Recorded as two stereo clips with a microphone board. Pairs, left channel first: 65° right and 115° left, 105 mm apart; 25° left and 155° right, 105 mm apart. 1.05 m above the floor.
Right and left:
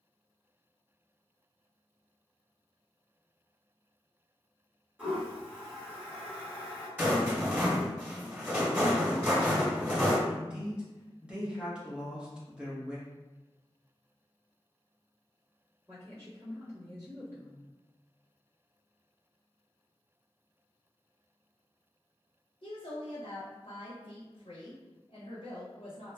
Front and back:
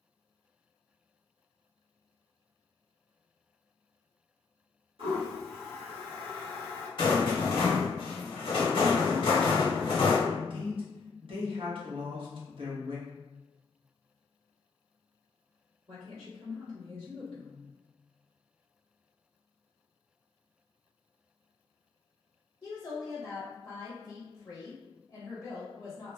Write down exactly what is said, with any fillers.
Indeed, they had lost their way. Why can't she come out to me as you have done? He was only about five feet three, and her build was not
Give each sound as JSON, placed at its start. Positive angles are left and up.
{"t": 5.0, "sound": "a toilet flushing", "azimuth_deg": -170, "distance_m": 1.5}
{"t": 7.0, "sound": "a rattle", "azimuth_deg": 40, "distance_m": 0.9}
{"t": 10.3, "sound": "a man speaking", "azimuth_deg": -170, "distance_m": 1.0}
{"t": 15.9, "sound": "a woman speaking", "azimuth_deg": 175, "distance_m": 1.6}
{"t": 22.6, "sound": "a woman speaking", "azimuth_deg": -50, "distance_m": 0.7}